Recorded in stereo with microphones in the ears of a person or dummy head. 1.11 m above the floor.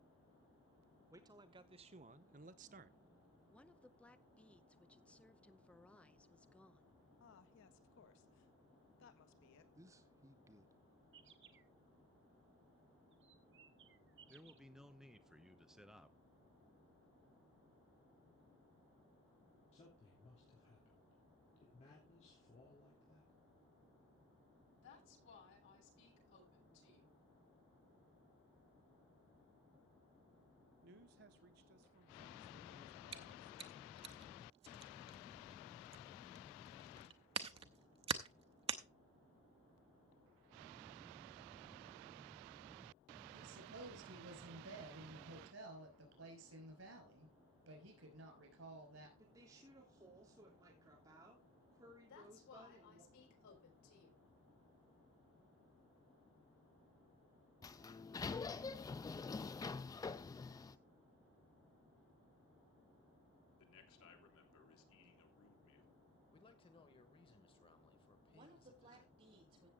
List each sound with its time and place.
1.1 s a man speaking: 25° right (ahead or behind), 1.1 m; by 3.0 s 45° right (ahead or behind), 0.7 m
3.5 s a woman speaking: 5° left (ahead or behind), 0.8 m
7.2 s a woman speaking: 60° left (ahead or behind), 1.4 m
9.8 s a man speaking: 20° right (ahead or behind), 0.8 m
11.1 s a bird: 65° right (ahead or behind), 1.1 m
14.3 s a man speaking: 5° right (ahead or behind), 0.8 m
19.7 s a man speaking: 35° left (ahead or behind), 3 m
24.8 s a woman speaking: 70° left (ahead or behind), 8.5 m
30.8 s a man speaking: 65° right (ahead or behind), 1.3 m
33.1 s chewing: 40° right (ahead or behind), 0.8 m
43.3 s a woman speaking: 90° right, 5.5 m
49.2 s a woman speaking: 20° right (ahead or behind), 3 m
52.0 s a woman speaking: 80° left, 4.5 m
57.6 s a sliding door: 20° left (ahead or behind), 0.5 m
63.6 s a man speaking: 70° left (ahead or behind), 3 m
66.3 s a man speaking: 25° left (ahead or behind), 1.4 m
68.3 s a woman speaking: 35° right (ahead or behind), 7.5 m